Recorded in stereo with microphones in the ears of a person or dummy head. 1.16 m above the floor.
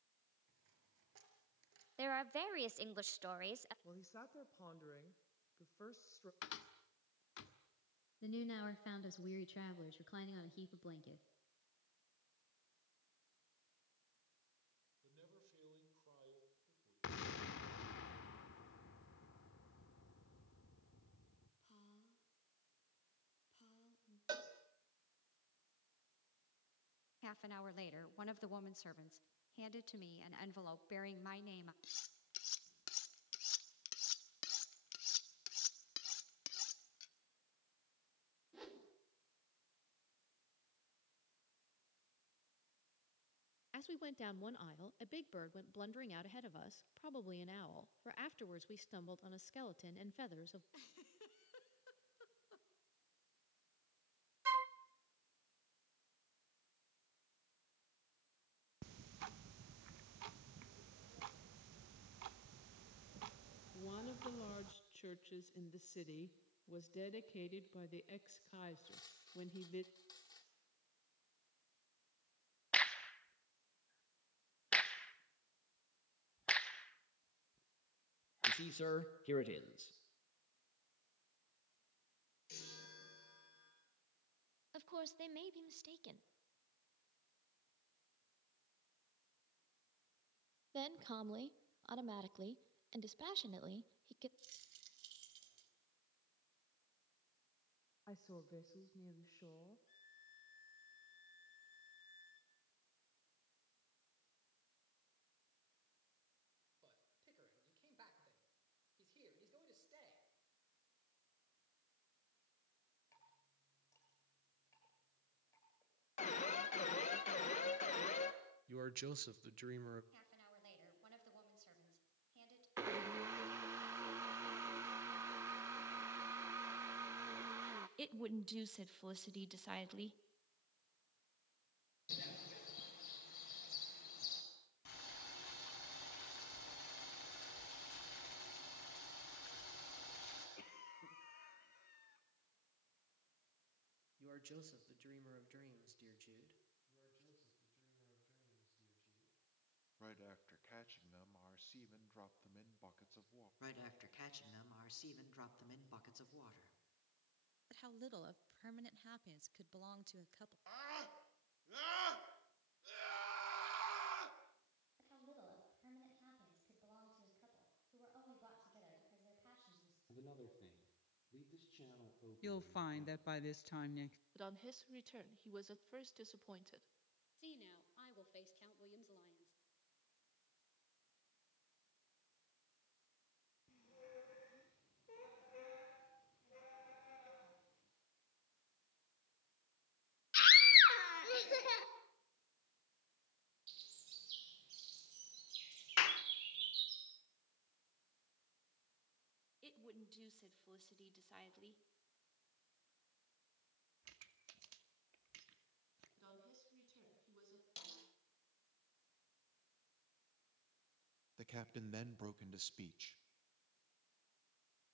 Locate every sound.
0.5 s a dropped coin: 70° right (ahead or behind), 5 m
2.0 s a woman speaking: 15° right (ahead or behind), 0.6 m
3.8 s a woman speaking: 15° left (ahead or behind), 1.1 m
6.4 s a cupboard door: 70° left (ahead or behind), 1.4 m
8.2 s a woman speaking: 55° left (ahead or behind), 1.0 m
15.0 s a man speaking: 70° right (ahead or behind), 4.5 m
17.0 s an explosion: 60° left (ahead or behind), 1.6 m
21.6 s a woman speaking: 35° left (ahead or behind), 3 m
24.3 s a cowbell: 25° right (ahead or behind), 1.9 m
27.2 s a woman speaking: 75° left (ahead or behind), 1.0 m
31.8 s cutlery clinking: 75° left (ahead or behind), 0.7 m
38.5 s a whoosh: centre (ahead or behind), 2.5 m
43.7 s a woman speaking: 35° left (ahead or behind), 0.5 m
50.7 s a giggle: 80° left, 1.2 m
54.5 s a flute: 15° right (ahead or behind), 0.6 m
58.8 s ticking: 55° right (ahead or behind), 0.5 m
63.7 s a woman speaking: 35° left (ahead or behind), 1.1 m
68.8 s cutlery clinking: 20° left (ahead or behind), 2 m
72.7 s a crack: 5° left (ahead or behind), 0.8 m
78.5 s a man speaking: 35° left (ahead or behind), 1.1 m
82.5 s a chime: 50° left (ahead or behind), 5 m
84.7 s a woman speaking: 50° right (ahead or behind), 1.0 m
90.7 s a woman speaking: 20° right (ahead or behind), 0.8 m
94.4 s keys jangling: 60° right (ahead or behind), 4 m
98.1 s a woman speaking: 20° left (ahead or behind), 1.5 m
99.9 s a violin: 45° left (ahead or behind), 3.5 m
106.8 s a man speaking: 25° right (ahead or behind), 4 m
113.1 s dripping: 15° left (ahead or behind), 9.5 m
116.2 s an alarm: 35° left (ahead or behind), 1.9 m
118.7 s a man speaking: 45° right (ahead or behind), 1.1 m
120.1 s a woman speaking: 80° right, 6.5 m
122.8 s a blender: 10° right (ahead or behind), 0.9 m
128.0 s a woman speaking: centre (ahead or behind), 1.2 m
132.1 s a bird: 45° left (ahead or behind), 6 m
134.8 s boiling: 50° left (ahead or behind), 9.5 m
140.6 s a cough: 50° left (ahead or behind), 2.5 m
144.2 s a man speaking: 50° right (ahead or behind), 2.5 m
146.9 s a man speaking: 10° left (ahead or behind), 7 m
150.0 s a man speaking: 10° left (ahead or behind), 1.7 m
153.6 s a man speaking: 80° left, 3.5 m
157.7 s a woman speaking: 50° right (ahead or behind), 0.7 m
160.7 s a scream: 85° right, 2.5 m
165.0 s a woman speaking: 15° right (ahead or behind), 8 m
170.1 s a man speaking: 30° left (ahead or behind), 3.5 m
172.4 s a woman speaking: 50° left (ahead or behind), 0.7 m
174.3 s a woman speaking: 10° right (ahead or behind), 1.2 m
177.4 s a woman speaking: 40° left (ahead or behind), 2.5 m
183.7 s a squeak: 40° left (ahead or behind), 5.5 m
190.3 s a scream: 50° left (ahead or behind), 1.9 m
193.7 s a bird: 55° right (ahead or behind), 7 m
196.0 s a clap: 75° left (ahead or behind), 0.7 m
199.6 s a woman speaking: centre (ahead or behind), 2.5 m
204.0 s a pop: 80° right, 2.5 m
206.2 s a woman speaking: 70° right (ahead or behind), 9.5 m
207.8 s a snare drum: 35° left (ahead or behind), 7.5 m
211.4 s a man speaking: 30° right (ahead or behind), 0.8 m